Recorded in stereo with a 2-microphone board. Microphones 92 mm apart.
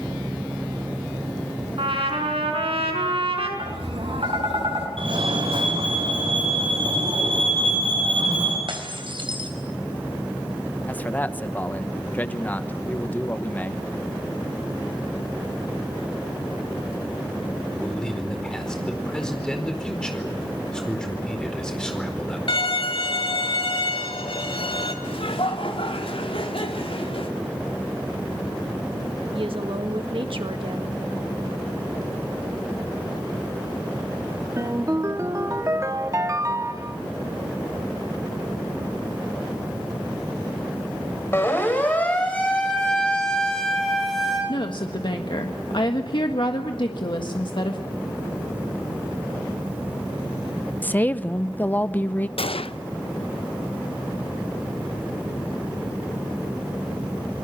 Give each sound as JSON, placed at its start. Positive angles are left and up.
{"t": 1.8, "sound": "a trumpet", "side_deg": -85, "distance_m": 6.0}
{"t": 3.6, "sound": "tapping", "side_deg": -85, "distance_m": 7.0}
{"t": 5.0, "sound": "a fire alarm", "side_deg": -80, "distance_m": 9.5}
{"t": 8.7, "sound": "breaking glass", "side_deg": -65, "distance_m": 4.0}
{"t": 10.9, "sound": "a man speaking", "side_deg": 20, "distance_m": 1.2}
{"t": 17.7, "sound": "a man speaking", "side_deg": 5, "distance_m": 4.5}
{"t": 22.5, "sound": "a violin", "side_deg": 65, "distance_m": 2.5}
{"t": 25.0, "sound": "laughter", "side_deg": 80, "distance_m": 3.5}
{"t": 29.3, "sound": "a woman speaking", "side_deg": -70, "distance_m": 1.8}
{"t": 34.6, "sound": "a ringtone", "side_deg": -35, "distance_m": 0.9}
{"t": 41.3, "sound": "a siren", "side_deg": 25, "distance_m": 4.5}
{"t": 44.5, "sound": "a woman speaking", "side_deg": 55, "distance_m": 1.6}
{"t": 50.8, "sound": "a woman speaking", "side_deg": 20, "distance_m": 0.8}
{"t": 52.4, "sound": "a gunshot", "side_deg": 80, "distance_m": 0.6}